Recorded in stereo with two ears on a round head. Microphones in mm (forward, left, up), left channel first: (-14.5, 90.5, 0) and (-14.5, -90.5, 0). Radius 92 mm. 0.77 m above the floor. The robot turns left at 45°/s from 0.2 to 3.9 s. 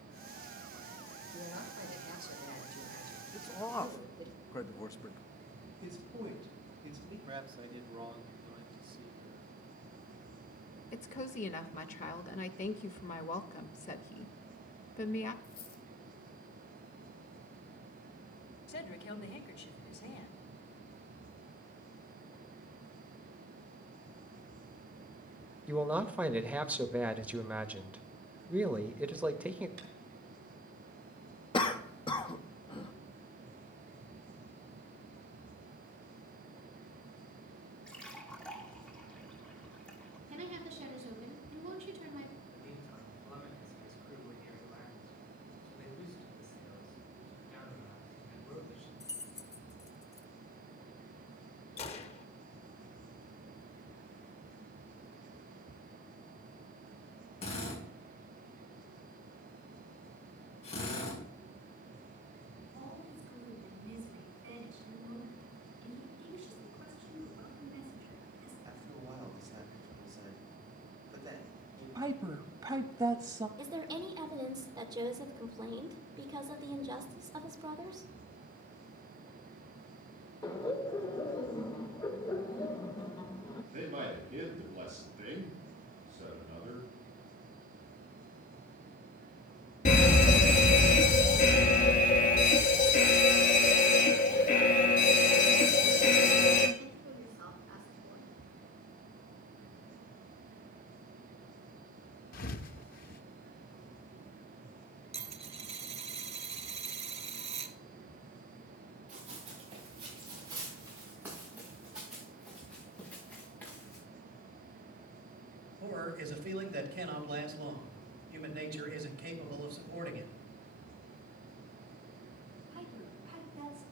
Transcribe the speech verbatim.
It's off. Cried the horse bird. It's point. It's neat. Perhaps I did wrong going to see her. It's cozy enough, my child, and I thank you for my welcome, said he. But may I? Cedric held the handkerchief in his hand. You will not find it half so bad as you imagined. Really, it is like taking it. Piper, pipe that suck. Is there any evidence that Joseph complained because of the injustice of his brothers? They might have hid the blessed thing, said another. Horror is a feeling that cannot last long. Human nature isn't capable of supporting it. Piper, pipe that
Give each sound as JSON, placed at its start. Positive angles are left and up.
{"t": 1.3, "sound": "a man speaking", "azimuth_deg": -45, "distance_m": 2.5}
{"t": 3.3, "sound": "a man speaking", "side_deg": -5, "distance_m": 0.6}
{"t": 5.8, "sound": "a man speaking", "side_deg": -20, "distance_m": 6.5}
{"t": 7.3, "sound": "a man speaking", "side_deg": -25, "distance_m": 1.3}
{"t": 10.9, "sound": "a woman speaking", "side_deg": 35, "distance_m": 0.7}
{"t": 15.4, "sound": "a dropped coin", "side_deg": 60, "distance_m": 3.0}
{"t": 18.7, "sound": "a woman speaking", "side_deg": 55, "distance_m": 1.6}
{"t": 25.7, "sound": "a man speaking", "side_deg": -10, "distance_m": 0.8}
{"t": 29.8, "sound": "tapping", "side_deg": -60, "distance_m": 3.5}
{"t": 31.5, "sound": "a cough", "side_deg": 25, "distance_m": 1.2}
{"t": 37.9, "sound": "a splash", "side_deg": 5, "distance_m": 2.5}
{"t": 40.3, "sound": "a woman speaking", "side_deg": -35, "distance_m": 5.5}
{"t": 42.4, "sound": "a man speaking", "side_deg": 5, "distance_m": 6.0}
{"t": 49.0, "sound": "keys jangling", "side_deg": 20, "distance_m": 0.9}
{"t": 51.8, "sound": "a gunshot", "side_deg": 30, "distance_m": 0.6}
{"t": 57.4, "sound": "a drill", "side_deg": 35, "distance_m": 7.0}
{"t": 62.7, "sound": "a woman speaking", "side_deg": -70, "distance_m": 5.5}
{"t": 68.6, "sound": "a man speaking", "side_deg": -20, "distance_m": 4.5}
{"t": 72.0, "sound": "a woman speaking", "side_deg": -20, "distance_m": 0.8}
{"t": 73.6, "sound": "a woman speaking", "side_deg": -20, "distance_m": 2.0}
{"t": 80.4, "sound": "laughter", "side_deg": 20, "distance_m": 0.7}
{"t": 83.7, "sound": "a man speaking", "side_deg": -40, "distance_m": 4.0}
{"t": 89.8, "sound": "a fire alarm", "side_deg": 40, "distance_m": 2.0}
{"t": 96.8, "sound": "a woman speaking", "side_deg": -70, "distance_m": 3.0}
{"t": 102.3, "sound": "a thud", "side_deg": 45, "distance_m": 0.5}
{"t": 105.1, "sound": "a dropped coin", "side_deg": -35, "distance_m": 1.0}
{"t": 109.1, "sound": "running footsteps", "side_deg": -35, "distance_m": 6.0}
{"t": 115.8, "sound": "a man speaking", "side_deg": -55, "distance_m": 3.0}
{"t": 122.7, "sound": "a woman speaking", "side_deg": -30, "distance_m": 6.5}